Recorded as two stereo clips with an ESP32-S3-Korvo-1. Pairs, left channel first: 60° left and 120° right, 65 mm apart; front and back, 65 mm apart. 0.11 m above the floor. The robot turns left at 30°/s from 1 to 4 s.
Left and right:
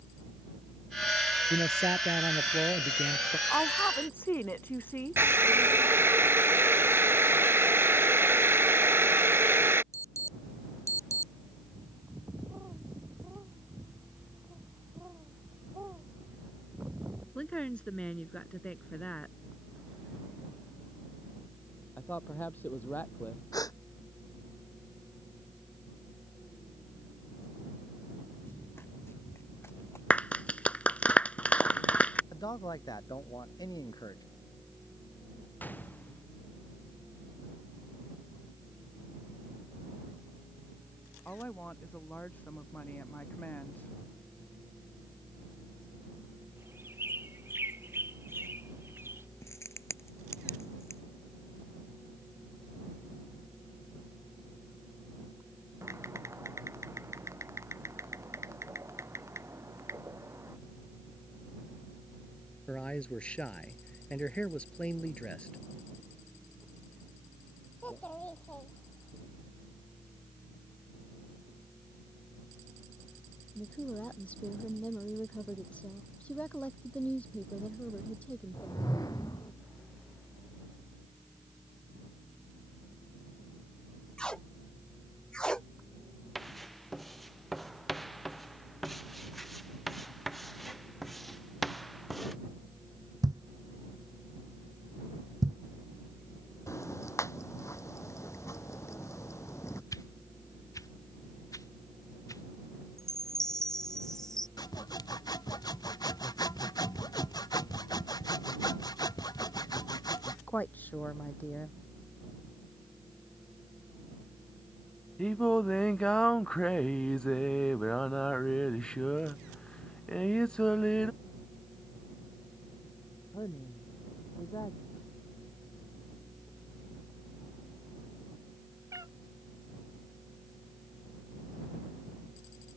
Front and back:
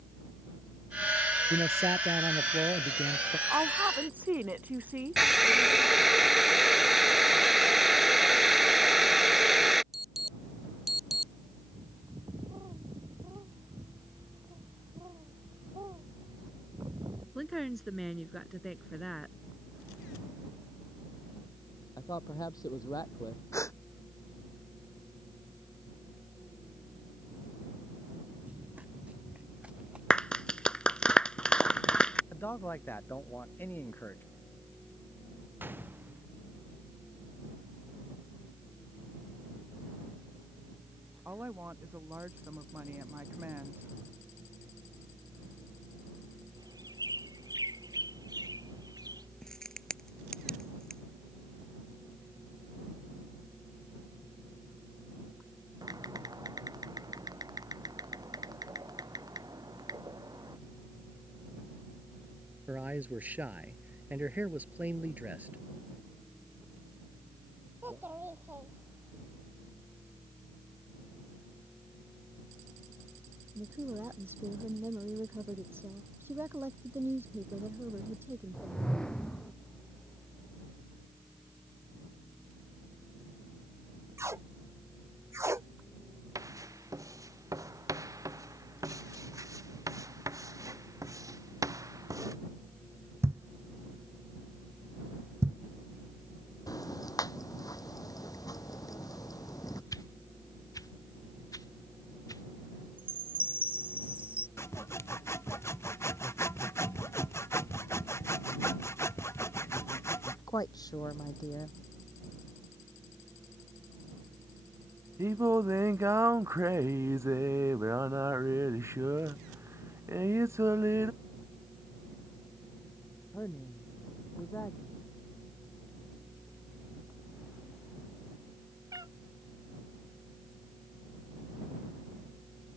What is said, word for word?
Una sat down on the floor and began cr I haven't seen it, you see. Blinkhorn's the man you've got to thank for that. I thought perhaps it was Ratcliffe. A dog like that don't want any encouragement. All I want is a large sum of money at my command. Her eyes were shy, and her hair was plainly dressed. In a cooler atmosphere, her memory recovered itself. She recollected the newspaper that Herbert had taken from her. Quite sure, my dear. People think I'm crazy, but I'm not really sure. And it's a little... Her name was Agnes.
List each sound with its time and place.
1.5 s a man speaking: 150° right; by 3.4 s 155° left
3.5 s a woman speaking: 135° left; by 5.2 s 120° left
5.2 s a drill: 95° right
9.9 s an alarm: 95° left
11.7 s a bird: 175° left
17.4 s a woman speaking: 85° left
22.0 s a man speaking: straight ahead
23.5 s a gasp: 40° left
28.4 s running footsteps: 115° left; by 30.0 s 110° left
30.1 s a clap: 45° left
32.3 s a man speaking: 60° left
35.6 s a gunshot: 120° left
41.2 s a woman speaking: 125° left
46.6 s a bird: 175° right
49.4 s a crack: 80° left
55.8 s typing on a keyboard: 165° right
62.7 s a man speaking: 125° left
67.8 s a child speaking: 125° left
73.5 s a woman speaking: 130° left
78.5 s a whoosh: 80° left
84.2 s tape being pulled: 135° left
86.3 s writing: 145° left
93.2 s a thud: 130° right
96.7 s ticking: 20° left
99.9 s a whoosh: 25° left
103.0 s a chime: 135° left
104.6 s sawing: 50° left
110.5 s a woman speaking: 5° right
115.2 s singing: 135° left
123.3 s a woman speaking: 55° left
128.9 s a cat meowing: 155° right